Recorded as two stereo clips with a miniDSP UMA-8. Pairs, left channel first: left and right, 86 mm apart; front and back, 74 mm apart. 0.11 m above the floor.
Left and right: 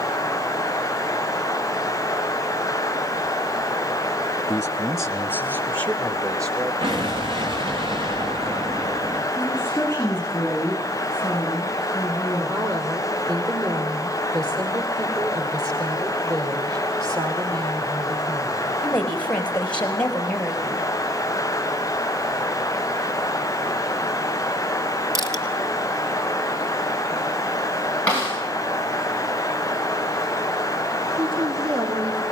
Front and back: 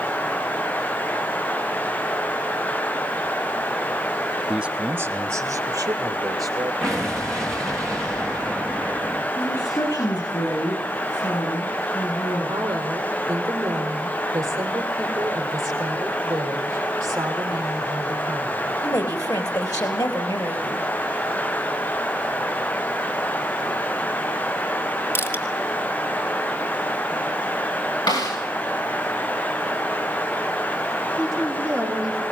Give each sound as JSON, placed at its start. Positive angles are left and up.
{"t": 4.5, "sound": "a man speaking", "azimuth_deg": 95, "distance_m": 1.2}
{"t": 6.8, "sound": "an explosion", "azimuth_deg": -85, "distance_m": 2.5}
{"t": 9.4, "sound": "a woman speaking", "azimuth_deg": 25, "distance_m": 9.5}
{"t": 12.4, "sound": "a woman speaking", "azimuth_deg": -130, "distance_m": 4.0}
{"t": 18.8, "sound": "a woman speaking", "azimuth_deg": 15, "distance_m": 3.5}
{"t": 25.1, "sound": "crushing", "azimuth_deg": -50, "distance_m": 1.5}
{"t": 28.1, "sound": "a snare drum", "azimuth_deg": 15, "distance_m": 9.5}
{"t": 31.2, "sound": "a woman speaking", "azimuth_deg": -95, "distance_m": 6.5}